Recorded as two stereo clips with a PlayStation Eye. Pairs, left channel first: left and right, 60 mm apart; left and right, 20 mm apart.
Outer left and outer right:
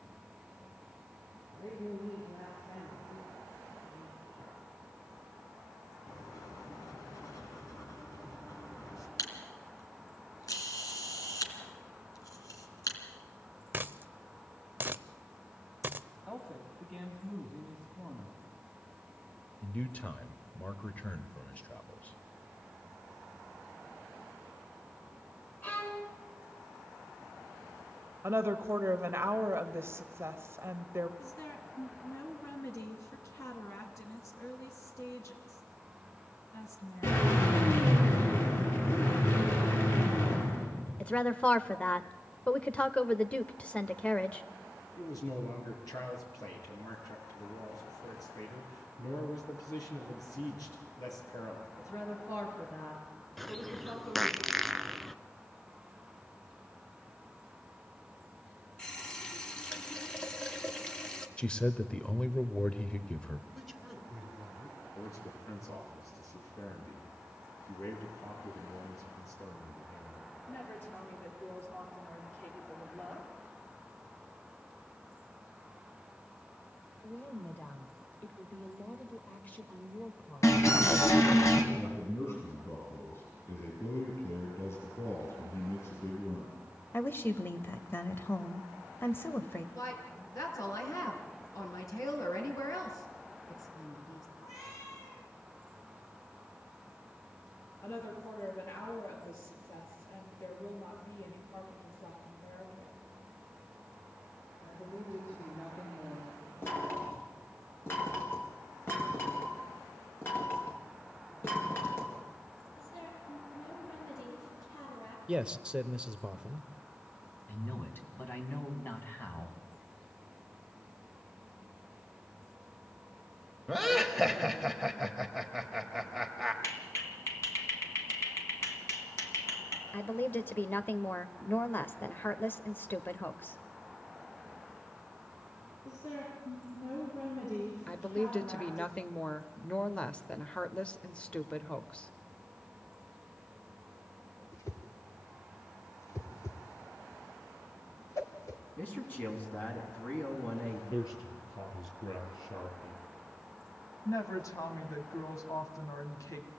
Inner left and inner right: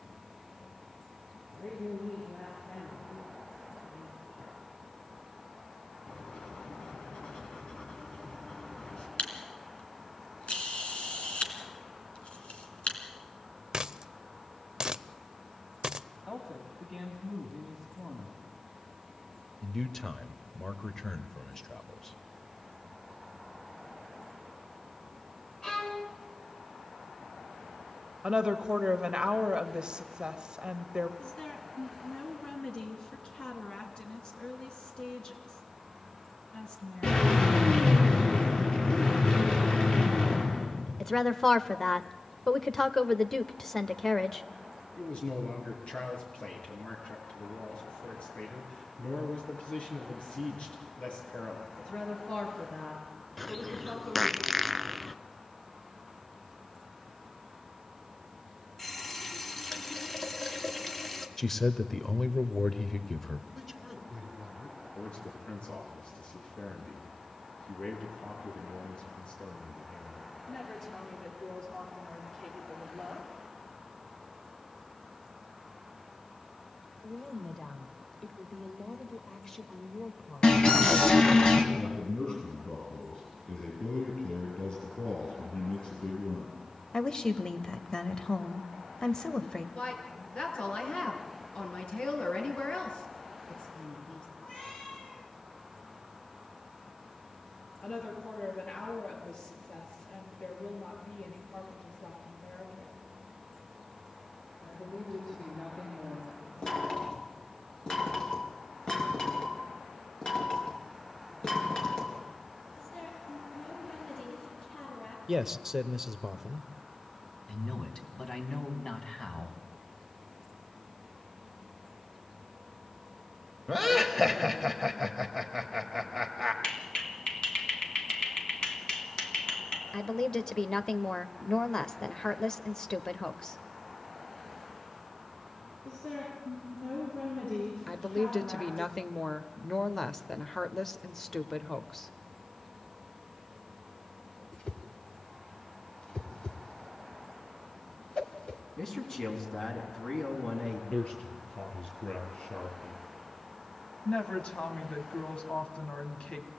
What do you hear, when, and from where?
1.5 s a woman speaking: 65° left (ahead or behind), 6.5 m
6.1 s writing: 70° left (ahead or behind), 3 m
9.2 s a camera shutter: 75° left (ahead or behind), 2.5 m
13.7 s a dropped coin: 35° right (ahead or behind), 0.5 m
16.3 s a man speaking: 10° left (ahead or behind), 2.5 m
19.6 s a man speaking: 25° left (ahead or behind), 1.0 m
25.6 s a violin: 35° left (ahead or behind), 4.5 m
28.2 s a woman speaking: 45° right (ahead or behind), 1.7 m
31.2 s a woman speaking: 50° left (ahead or behind), 3.5 m
37.0 s a drill: 55° left (ahead or behind), 8.5 m
41.0 s a woman speaking: 20° left (ahead or behind), 0.8 m
45.0 s a man speaking: 75° left (ahead or behind), 6 m
51.8 s a woman speaking: 60° left (ahead or behind), 6 m
53.4 s a bird: 5° left (ahead or behind), 0.6 m
58.8 s a running tap: 15° left (ahead or behind), 2 m
61.4 s a man speaking: 15° left (ahead or behind), 1.1 m
63.5 s a man speaking: centre (ahead or behind), 2.5 m
65.0 s a man speaking: 60° left (ahead or behind), 6 m
70.5 s a woman speaking: 35° left (ahead or behind), 6 m
77.0 s a woman speaking: 30° left (ahead or behind), 1.5 m
80.4 s an alarm: 55° left (ahead or behind), 3 m
81.7 s a man speaking: 45° left (ahead or behind), 7.5 m
86.9 s a woman speaking: 40° left (ahead or behind), 1.1 m
89.8 s a woman speaking: 65° left (ahead or behind), 5 m
94.4 s a cat meowing: 75° left (ahead or behind), 8.5 m
97.8 s a woman speaking: 60° left (ahead or behind), 6.5 m
104.6 s a woman speaking: 40° left (ahead or behind), 7 m
106.6 s knocking: 40° left (ahead or behind), 5 m
112.8 s a woman speaking: 70° left (ahead or behind), 8 m
115.3 s a man speaking: 15° right (ahead or behind), 0.9 m
117.5 s a man speaking: 35° left (ahead or behind), 3 m
123.7 s laughter: 5° right (ahead or behind), 1.8 m
126.6 s a clap: 50° left (ahead or behind), 2.5 m
129.9 s a woman speaking: 35° left (ahead or behind), 0.9 m
135.8 s a woman speaking: 65° left (ahead or behind), 6 m
137.9 s a woman speaking: 20° left (ahead or behind), 0.8 m
144.5 s a whoosh: 60° left (ahead or behind), 1.6 m
148.8 s a man speaking: 30° left (ahead or behind), 4 m
150.9 s a man speaking: 80° left, 5.5 m
154.1 s a woman speaking: 65° left (ahead or behind), 2 m